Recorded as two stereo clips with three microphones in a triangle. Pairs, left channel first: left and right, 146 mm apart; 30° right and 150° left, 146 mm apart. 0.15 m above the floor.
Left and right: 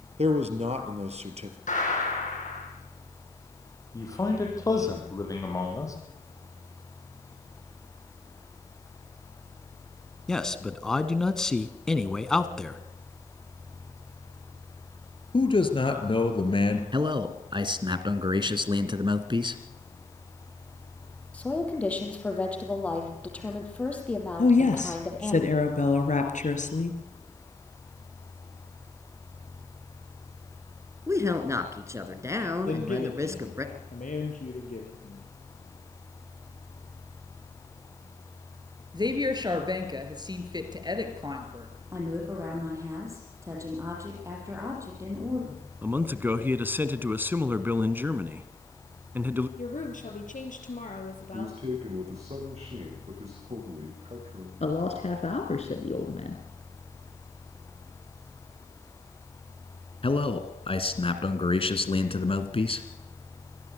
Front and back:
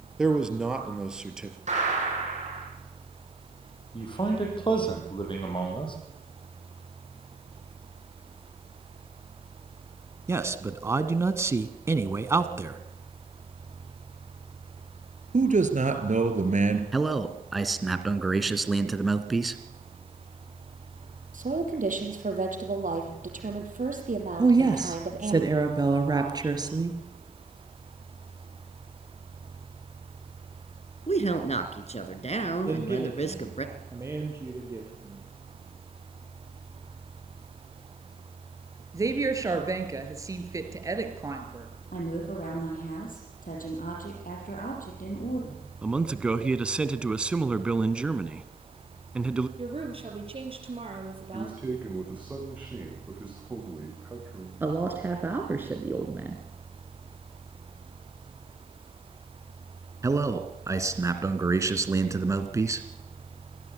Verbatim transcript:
There was not in those certificates. You find it pleasant living among us? Yes, but I do not see any way out there. Who does not know the man? Hello, I snapped ungraciously into the mouthpiece. Soil conditions for vegetable life determine first the amount oh, and yes, kind of animal. Said Arabella rapturously. We don't knock each other down and run the risk of break. Command you to give. Xavier Charvenka has seen fit to edit Kleinberg. I move around my house, touching object after object in order. A month ago, he had assented to a similar bill in Germany, and had. Your room shall be changed tomorrow with about. He was taken with a sudden shame with his totally cultural. A lost half hour, said the old man. Hello, I snapped ungraciously into the mouthpiece.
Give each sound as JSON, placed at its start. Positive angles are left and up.
{"t": 0.2, "sound": "a man speaking", "azimuth_deg": -125, "distance_m": 2.5}
{"t": 1.7, "sound": "a gunshot", "azimuth_deg": 110, "distance_m": 7.5}
{"t": 3.9, "sound": "a man speaking", "azimuth_deg": 25, "distance_m": 6.0}
{"t": 10.3, "sound": "a man speaking", "azimuth_deg": 170, "distance_m": 1.1}
{"t": 15.3, "sound": "a man speaking", "azimuth_deg": 135, "distance_m": 2.5}
{"t": 16.9, "sound": "a man speaking", "azimuth_deg": -120, "distance_m": 1.7}
{"t": 21.3, "sound": "a woman speaking", "azimuth_deg": 170, "distance_m": 4.5}
{"t": 24.4, "sound": "a woman speaking", "azimuth_deg": 95, "distance_m": 3.0}
{"t": 31.1, "sound": "a woman speaking", "azimuth_deg": -25, "distance_m": 2.0}
{"t": 32.6, "sound": "a man speaking", "azimuth_deg": 80, "distance_m": 3.0}
{"t": 38.9, "sound": "a woman speaking", "azimuth_deg": -145, "distance_m": 3.5}
{"t": 41.9, "sound": "a woman speaking", "azimuth_deg": -20, "distance_m": 5.5}
{"t": 45.8, "sound": "a man speaking", "azimuth_deg": -140, "distance_m": 1.1}
{"t": 49.6, "sound": "a woman speaking", "azimuth_deg": 105, "distance_m": 3.5}
{"t": 51.3, "sound": "a man speaking", "azimuth_deg": -130, "distance_m": 9.0}
{"t": 54.6, "sound": "a man speaking", "azimuth_deg": 80, "distance_m": 2.0}
{"t": 60.0, "sound": "a man speaking", "azimuth_deg": 95, "distance_m": 1.9}